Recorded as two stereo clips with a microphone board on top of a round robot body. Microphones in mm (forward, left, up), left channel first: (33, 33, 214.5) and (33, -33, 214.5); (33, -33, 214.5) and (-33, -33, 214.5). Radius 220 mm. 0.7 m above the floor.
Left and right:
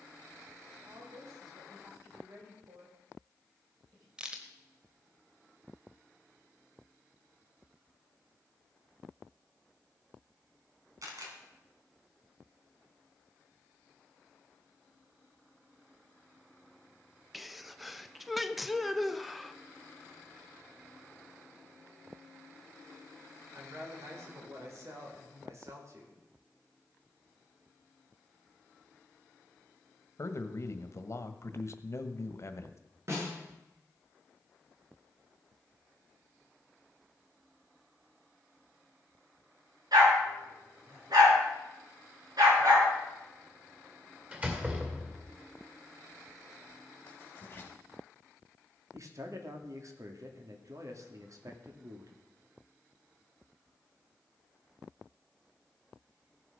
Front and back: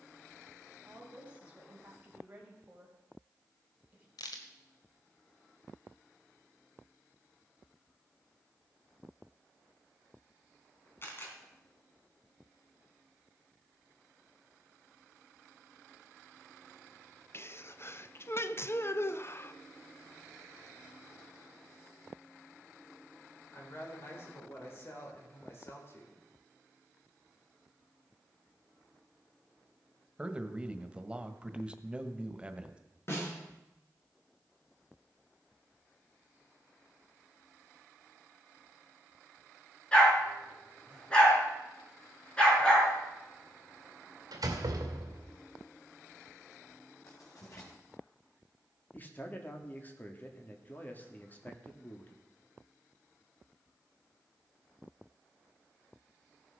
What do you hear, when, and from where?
0.9 s a woman speaking: 115° right, 4.5 m
4.2 s a crack: 15° right, 0.8 m
11.0 s a camera shutter: 55° right, 3 m
17.3 s a sneeze: straight ahead, 1.1 m
23.5 s a woman speaking: 50° right, 4.5 m
30.2 s a man speaking: 110° left, 1.5 m
33.1 s a snare drum: 50° right, 7 m
39.9 s a dog barking: 75° right, 6 m
44.3 s a door slam: 160° right, 2 m
47.1 s writing: 35° left, 3.5 m
48.9 s a man speaking: 60° right, 2.5 m